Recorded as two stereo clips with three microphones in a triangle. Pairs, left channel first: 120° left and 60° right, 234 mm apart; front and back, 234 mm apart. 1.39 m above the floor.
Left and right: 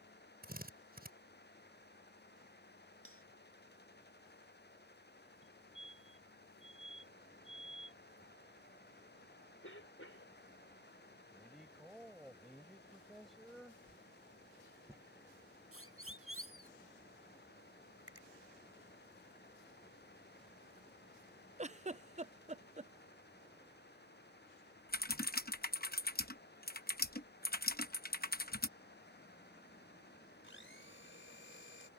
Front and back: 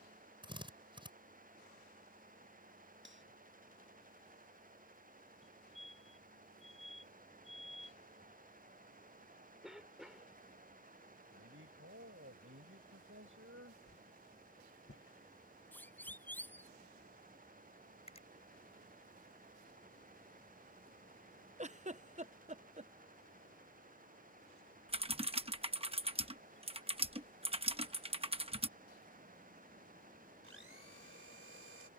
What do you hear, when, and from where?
0.4 s a drill: 110° right
3.0 s cutlery clinking: 145° left
5.4 s a fire alarm: 90° left
9.6 s a cough: 90° left
11.3 s a man speaking: 150° right
13.9 s a whoosh: 20° left
15.7 s a siren: 80° right
18.1 s a finger snap: 65° right
21.6 s a giggle: 125° right
24.9 s typing on a keyboard: 125° left
30.4 s a blender: 155° left